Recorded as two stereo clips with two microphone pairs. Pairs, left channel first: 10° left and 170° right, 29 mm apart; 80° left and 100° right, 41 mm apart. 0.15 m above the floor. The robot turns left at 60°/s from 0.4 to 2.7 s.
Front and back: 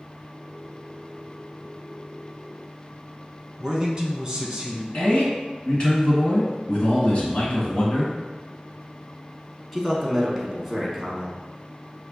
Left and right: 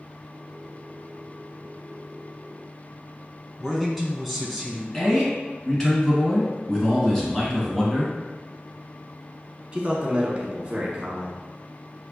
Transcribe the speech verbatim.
Worthington was succeeding. Eh? returned the boy, with all his might of wonder. He thought the meadow people very common.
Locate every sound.
3.6 s a man speaking: 170° left, 1.2 m
4.9 s a man speaking: 15° left, 1.9 m
9.7 s a man speaking: 70° right, 1.1 m